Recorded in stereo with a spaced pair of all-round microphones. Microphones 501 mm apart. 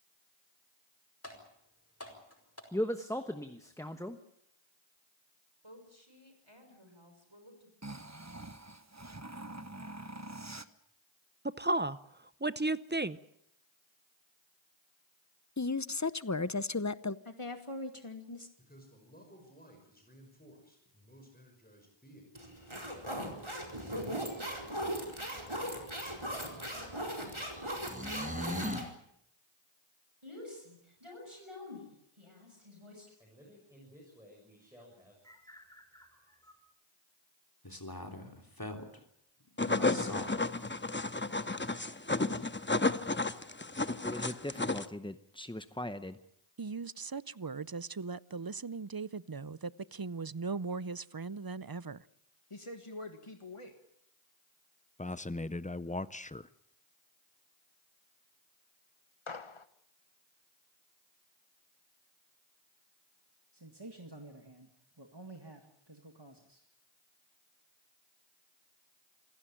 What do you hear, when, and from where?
1.2 s typing on a keyboard: 30° left (ahead or behind), 5 m
2.7 s a man speaking: 5° left (ahead or behind), 1.1 m
5.6 s a woman speaking: 65° right (ahead or behind), 6 m
7.8 s snoring: 30° right (ahead or behind), 1.0 m
11.4 s a woman speaking: 20° right (ahead or behind), 0.6 m
15.6 s a woman speaking: 35° left (ahead or behind), 0.7 m
17.2 s a woman speaking: 80° left, 3 m
18.6 s a man speaking: 20° left (ahead or behind), 6 m
22.4 s a zipper: 70° right (ahead or behind), 4.5 m
27.8 s snoring: 15° right (ahead or behind), 3 m
30.2 s a woman speaking: 80° right, 6.5 m
33.2 s a man speaking: 5° right (ahead or behind), 7 m
35.2 s a bird: 5° left (ahead or behind), 4.5 m
37.6 s a man speaking: 45° left (ahead or behind), 3.5 m
39.6 s writing: 20° left (ahead or behind), 0.8 m
44.0 s a man speaking: 10° left (ahead or behind), 0.7 m
46.6 s a woman speaking: 45° right (ahead or behind), 0.5 m
52.5 s a man speaking: 80° left, 1.9 m
55.0 s a man speaking: 15° left (ahead or behind), 0.5 m
59.3 s a gunshot: 70° left (ahead or behind), 1.0 m
63.5 s a man speaking: 50° right (ahead or behind), 2.0 m